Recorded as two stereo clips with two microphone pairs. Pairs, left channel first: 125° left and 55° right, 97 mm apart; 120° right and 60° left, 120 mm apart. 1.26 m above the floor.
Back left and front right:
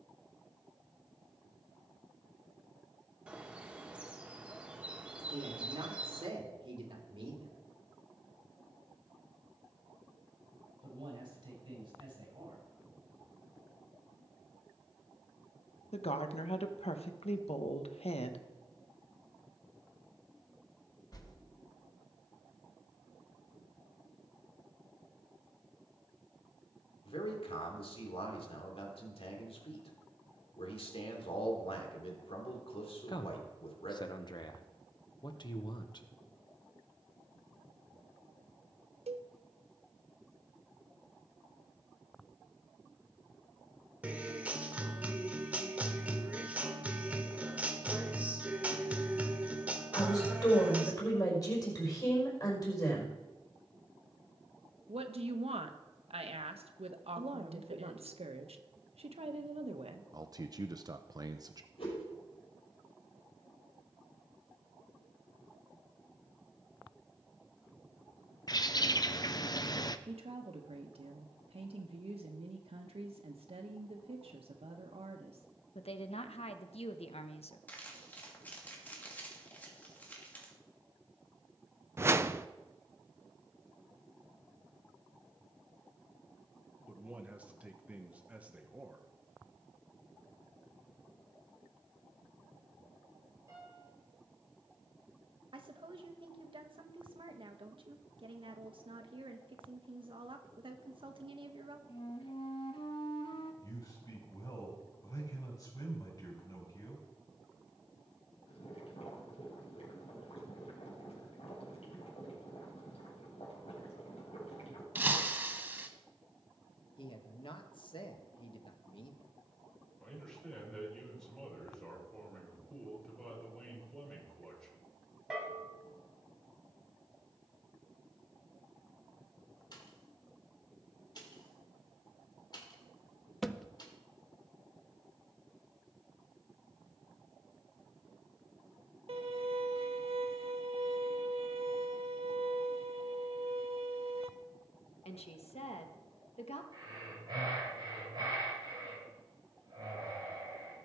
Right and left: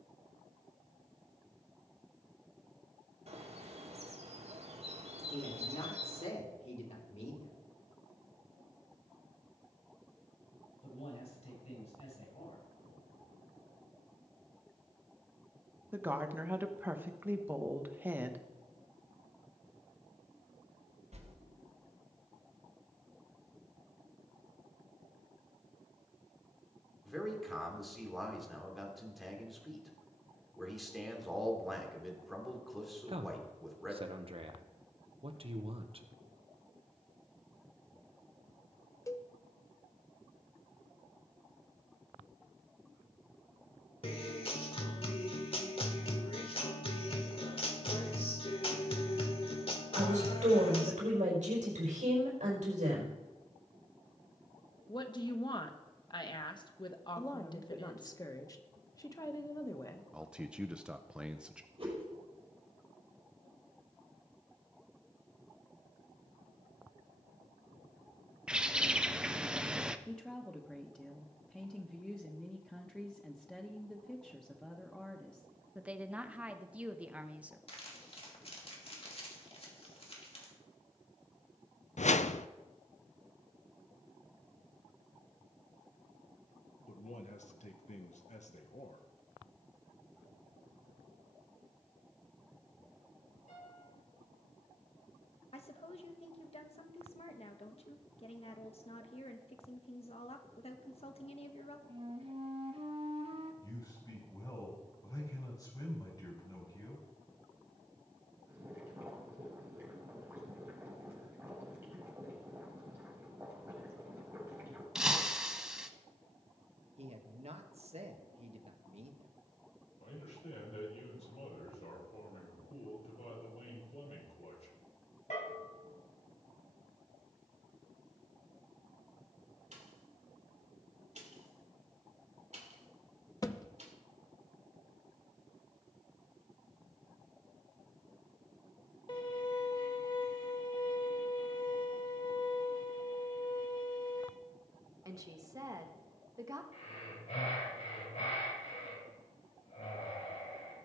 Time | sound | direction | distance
3.3 | a bird | 25° left | 1.3 m
5.3 | a man speaking | 90° right | 3 m
10.8 | a man speaking | 90° right | 5.5 m
15.9 | a woman speaking | 135° left | 1.0 m
21.1 | a whoosh | 80° left | 1.2 m
27.1 | a man speaking | 150° left | 3 m
33.1 | a man speaking | 90° left | 1.1 m
39.1 | a cowbell | 55° right | 0.7 m
44.0 | a guitar | 120° right | 1.2 m
49.9 | a woman speaking | 75° left | 5 m
54.9 | a woman speaking | 70° right | 1.2 m
57.2 | a woman speaking | 60° right | 1.3 m
60.1 | a man speaking | 25° right | 0.6 m
61.8 | a whoosh | 105° left | 5.5 m
68.5 | a bird | 140° left | 0.5 m
70.1 | a woman speaking | 40° right | 1.0 m
75.8 | a woman speaking | 140° left | 0.9 m
77.7 | crumpling | 160° right | 2.5 m
82.0 | a whoosh | 115° right | 0.5 m
86.9 | a man speaking | 125° right | 1.2 m
93.5 | a piano | 110° right | 5.5 m
95.5 | a woman speaking | 85° right | 1.6 m
101.9 | a flute | 95° left | 1.1 m
103.6 | a man speaking | straight behind | 5 m
108.5 | boiling | 130° left | 5 m
115.0 | breaking glass | 20° right | 1.2 m
117.0 | a man speaking | 90° left | 1.2 m
120.0 | a man speaking | 150° right | 5.5 m
125.3 | a bell | 135° right | 5 m
129.7 | a pop | 80° left | 2.5 m
133.4 | a thud | 145° right | 0.6 m
139.1 | a violin | 75° right | 1.4 m
145.1 | a woman speaking | 120° left | 1.2 m
146.7 | breathing | 95° right | 7 m